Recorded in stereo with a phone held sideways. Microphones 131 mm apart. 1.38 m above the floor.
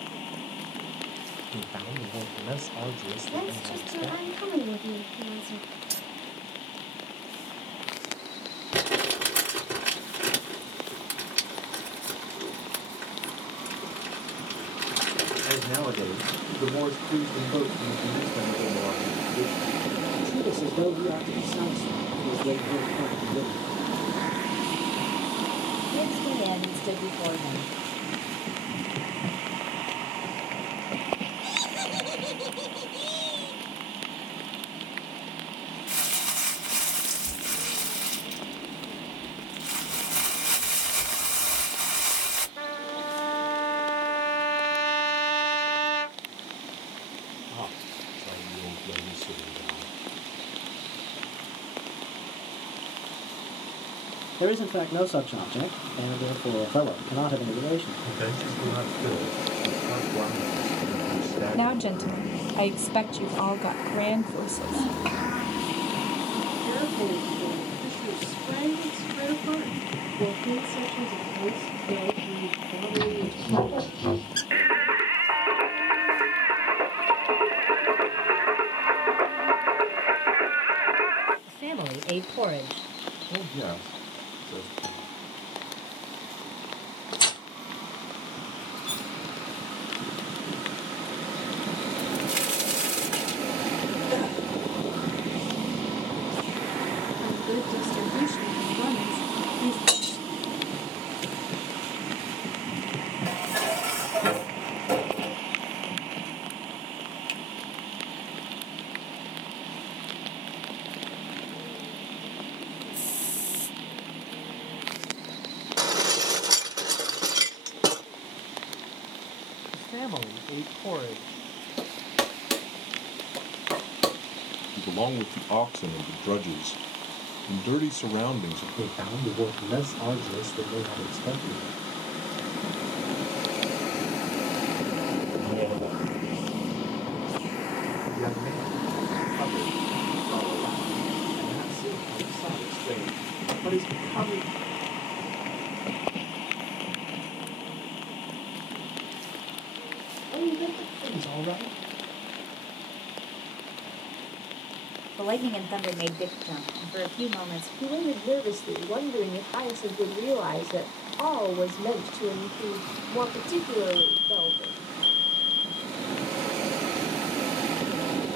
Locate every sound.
1.5 s a man speaking: 20° right (ahead or behind), 0.6 m
3.3 s a woman speaking: 35° right (ahead or behind), 1.7 m
5.9 s keys jangling: 50° right (ahead or behind), 0.6 m
8.7 s crumpling: 15° right (ahead or behind), 2.5 m
15.4 s a man speaking: 25° right (ahead or behind), 1.9 m
20.2 s a man speaking: 30° right (ahead or behind), 2 m
25.9 s a woman speaking: 55° left (ahead or behind), 1.1 m
31.4 s laughter: centre (ahead or behind), 2.0 m
35.9 s crumpling: 5° right (ahead or behind), 2.5 m
42.6 s a trumpet: 25° left (ahead or behind), 1.5 m
47.5 s a man speaking: 55° right (ahead or behind), 1.1 m
54.4 s a man speaking: 50° left (ahead or behind), 0.7 m
58.0 s a man speaking: 25° right (ahead or behind), 2.5 m
61.6 s a woman speaking: 50° left (ahead or behind), 0.6 m
64.5 s a child speaking: 5° right (ahead or behind), 3 m
66.6 s a woman speaking: 40° right (ahead or behind), 2.5 m
73.0 s a squeak: 35° left (ahead or behind), 0.8 m
74.5 s singing: 25° right (ahead or behind), 0.6 m
81.5 s a man speaking: 70° right (ahead or behind), 0.6 m
83.3 s a man speaking: 40° left (ahead or behind), 1.0 m
84.8 s a guitar: 60° left (ahead or behind), 1.9 m
87.1 s tearing paper: 35° left (ahead or behind), 0.8 m
88.8 s cutlery clinking: 15° right (ahead or behind), 2.5 m
92.0 s a crack: 10° right (ahead or behind), 2 m
94.1 s a gasp: centre (ahead or behind), 2 m
97.2 s a woman speaking: 20° right (ahead or behind), 2.5 m
99.9 s breaking glass: 5° right (ahead or behind), 3 m
103.2 s dishes clattering: 20° right (ahead or behind), 2 m
107.3 s a finger snap: 35° right (ahead or behind), 0.6 m
112.9 s a hiss: 75° left (ahead or behind), 1.3 m
115.8 s dishes clattering: 30° right (ahead or behind), 0.5 m
119.7 s a man speaking: 30° left (ahead or behind), 0.6 m
121.8 s hammering: centre (ahead or behind), 1.0 m
124.8 s a man speaking: 60° left (ahead or behind), 0.6 m
128.8 s a man speaking: 5° right (ahead or behind), 1.7 m
135.4 s a man speaking: 70° right (ahead or behind), 0.6 m
138.1 s a man speaking: 15° right (ahead or behind), 2.5 m
143.5 s a microwave: 75° left (ahead or behind), 1.1 m
150.3 s a man speaking: 80° left, 1.5 m
155.2 s a woman speaking: 15° left (ahead or behind), 1.2 m
157.8 s a woman speaking: 20° left (ahead or behind), 1.0 m
163.9 s a fire alarm: 35° left (ahead or behind), 0.9 m